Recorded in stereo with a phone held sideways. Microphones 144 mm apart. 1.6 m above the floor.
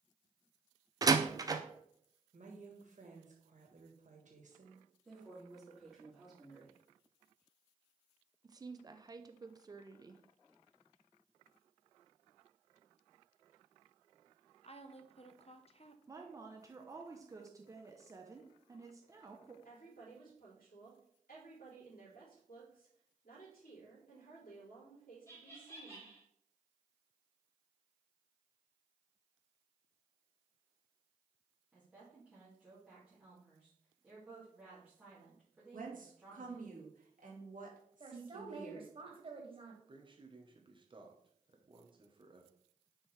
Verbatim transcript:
My young friends, quietly replied Jason. Therefore he was the patron of husbandry. It seems the height of absurdity. I only put a cocked hat. My monitor always goes to bed at seven, and it's now... Everybody was punctual, everybody in their best looks, not a tear, and hardly a long face to be seen. As Beth and Kenneth drove back to Elmhurst, they were both rather silent, for they Whence come you, and what seek you here? There are so many responsibilities on... Spring shooting should be stopped at once and forever.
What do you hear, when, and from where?
1.0 s a door slam: 25° right (ahead or behind), 0.5 m
2.3 s a woman speaking: 60° right (ahead or behind), 1.5 m
5.0 s a woman speaking: centre (ahead or behind), 3 m
8.4 s a woman speaking: 25° right (ahead or behind), 0.5 m
14.6 s a woman speaking: 45° left (ahead or behind), 0.6 m
16.1 s a woman speaking: 25° right (ahead or behind), 0.8 m
19.6 s a woman speaking: 80° left, 3.5 m
25.3 s laughter: 20° left (ahead or behind), 0.9 m
31.7 s a woman speaking: 10° right (ahead or behind), 2.5 m
35.7 s a woman speaking: 70° right (ahead or behind), 2 m
38.0 s a woman speaking: 40° right (ahead or behind), 1.4 m
39.9 s a man speaking: 35° right (ahead or behind), 1.2 m